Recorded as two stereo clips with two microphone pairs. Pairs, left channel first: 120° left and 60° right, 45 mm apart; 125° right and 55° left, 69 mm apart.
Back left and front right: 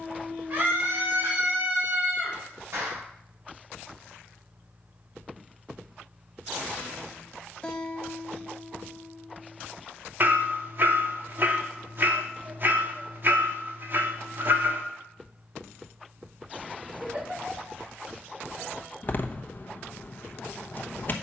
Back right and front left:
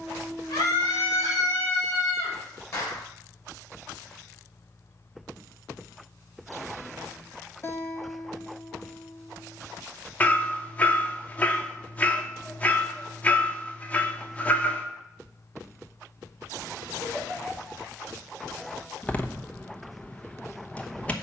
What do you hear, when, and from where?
0.5 s a scream: 100° right, 3 m; by 2.4 s 120° right, 2.5 m
2.7 s a clap: 75° right, 5.5 m
7.6 s a guitar: 170° right, 1.3 m
10.2 s hammering: 65° right, 1.0 m
17.0 s a giggle: 20° right, 3 m
19.0 s a door slam: 165° left, 1.0 m